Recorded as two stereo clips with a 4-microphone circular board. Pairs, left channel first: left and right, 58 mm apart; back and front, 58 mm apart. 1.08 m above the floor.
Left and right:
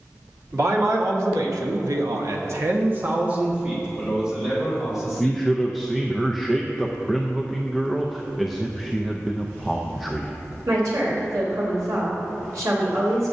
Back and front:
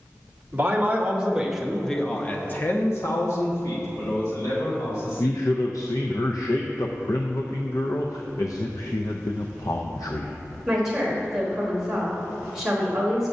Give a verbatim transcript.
By my observation, they are at ten thousand feet below the level of the sea. We should have seen her shake the prim-looking girl as if she had been a palm tree. My turn, the Provençal, shall be always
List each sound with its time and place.
0.5 s a man speaking: 55° right, 1.7 m; by 5.4 s straight behind, 3 m
5.2 s a man speaking: 175° right, 0.6 m
10.7 s a woman speaking: 80° right, 3.5 m